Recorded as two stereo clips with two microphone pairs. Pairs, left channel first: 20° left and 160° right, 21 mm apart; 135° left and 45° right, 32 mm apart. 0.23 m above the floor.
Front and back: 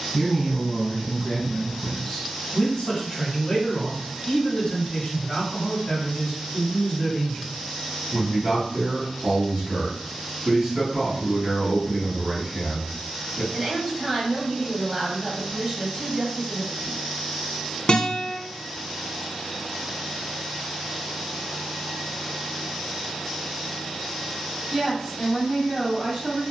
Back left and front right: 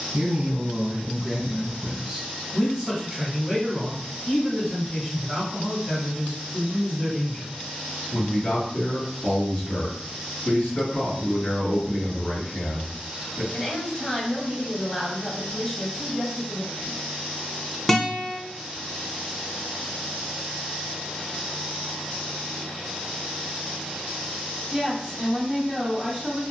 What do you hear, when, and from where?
0.1 s a man speaking: 30° right, 1.8 m
2.5 s a man speaking: 30° left, 1.2 m
8.1 s a man speaking: 130° left, 1.9 m
13.5 s a woman speaking: 175° right, 1.0 m
17.9 s a guitar: 50° left, 0.8 m
24.7 s a woman speaking: 100° right, 1.1 m